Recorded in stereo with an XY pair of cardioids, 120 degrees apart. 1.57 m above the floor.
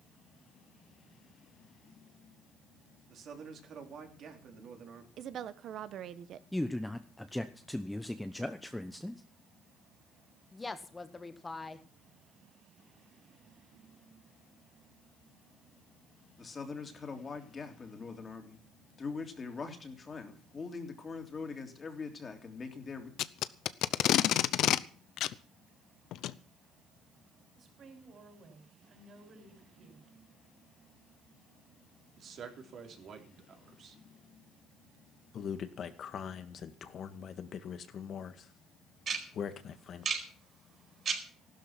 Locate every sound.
3.1 s a man speaking: 55° right, 4 m
5.2 s a woman speaking: 55° right, 1.3 m
6.5 s a man speaking: 5° left, 0.9 m
10.5 s a woman speaking: 20° left, 1.7 m
16.4 s a man speaking: 30° left, 3 m
23.2 s tape being pulled: 70° left, 0.7 m
27.6 s a woman speaking: 45° right, 7 m
32.2 s a man speaking: 50° right, 3.5 m
35.3 s a man speaking: 45° left, 1.8 m
39.1 s ticking: 40° right, 4.5 m